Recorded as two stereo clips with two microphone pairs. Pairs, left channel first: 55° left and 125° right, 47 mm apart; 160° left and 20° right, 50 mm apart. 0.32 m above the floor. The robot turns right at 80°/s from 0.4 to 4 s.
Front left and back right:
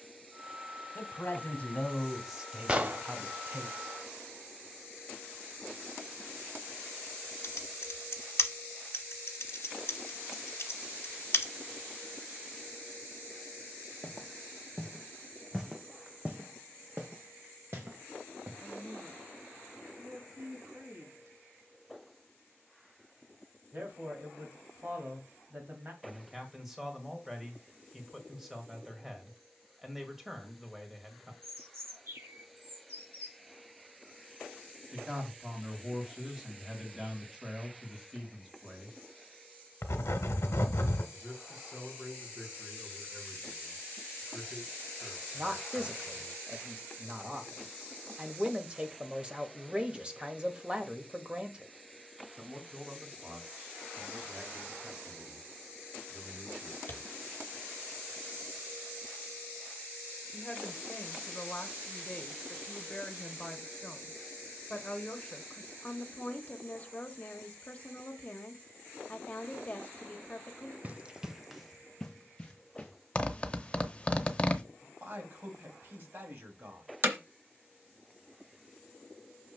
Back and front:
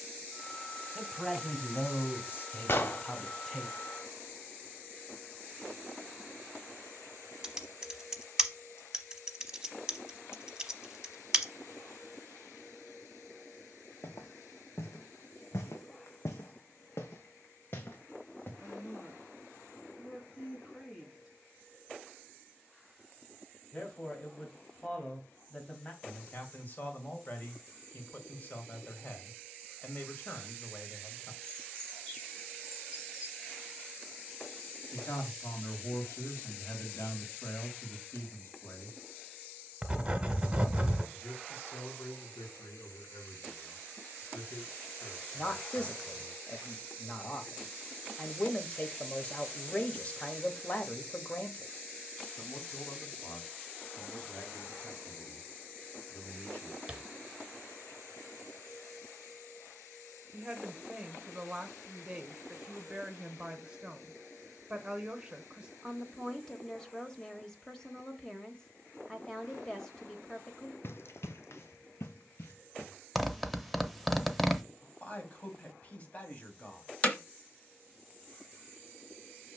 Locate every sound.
0.9 s a man speaking: 40° left, 1.4 m; by 3.7 s 100° right, 1.4 m
2.7 s an explosion: 170° left, 0.8 m; by 3.0 s 165° right, 0.8 m
7.4 s typing on a keyboard: 55° left, 0.8 m
14.0 s footsteps: 125° left, 1.4 m; by 18.5 s 150° right, 1.9 m
18.6 s a woman speaking: 115° right, 4.5 m
23.7 s a man speaking: 135° right, 2.0 m
26.0 s a man speaking: 160° left, 1.6 m
31.4 s a bird: 115° right, 4 m
34.9 s a man speaking: 160° left, 2 m
39.8 s writing: 50° left, 1.3 m
41.1 s a man speaking: 175° left, 2 m
45.3 s a man speaking: 165° right, 1.1 m
52.3 s a man speaking: 160° right, 2.5 m
56.9 s tapping: 50° left, 1.1 m
60.3 s a woman speaking: 5° left, 1.1 m
65.8 s a woman speaking: 80° left, 1.0 m
70.8 s running footsteps: 175° right, 0.5 m; by 72.9 s 125° left, 1.3 m
73.2 s a zipper: 65° left, 0.8 m
74.8 s a man speaking: 140° right, 1.9 m
77.0 s hammering: 140° right, 0.9 m